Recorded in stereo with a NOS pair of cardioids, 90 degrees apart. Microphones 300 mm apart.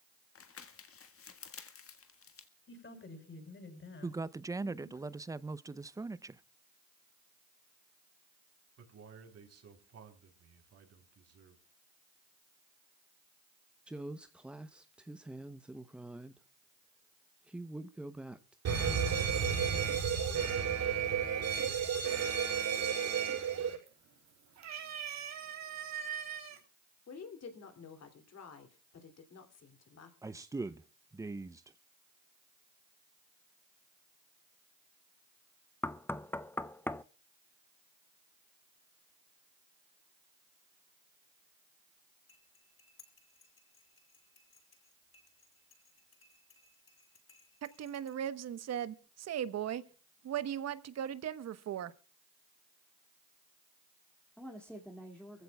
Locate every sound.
0.3 s crumpling: 50° left, 1.7 m
2.7 s a woman speaking: 40° left, 7 m
4.0 s a woman speaking: 10° right, 0.6 m
8.8 s a man speaking: 55° right, 4 m
13.9 s a woman speaking: 5° right, 0.8 m
18.6 s a fire alarm: 65° right, 6.5 m
23.9 s a cat meowing: 65° right, 3.5 m
27.1 s a woman speaking: 55° left, 3 m
30.2 s a man speaking: 10° right, 0.6 m
35.8 s knocking: 10° left, 0.6 m
42.3 s cutlery clinking: 45° left, 8.5 m
47.6 s a woman speaking: 60° right, 1.1 m
54.4 s a woman speaking: 5° left, 2.5 m